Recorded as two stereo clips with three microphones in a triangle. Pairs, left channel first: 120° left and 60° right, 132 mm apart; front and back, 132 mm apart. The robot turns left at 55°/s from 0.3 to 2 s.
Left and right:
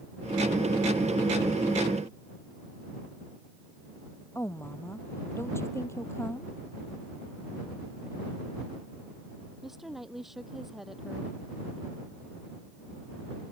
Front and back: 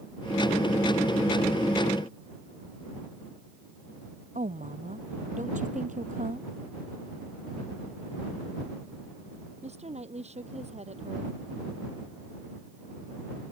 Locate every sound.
4.3 s a woman speaking: 170° right
9.6 s a woman speaking: 150° right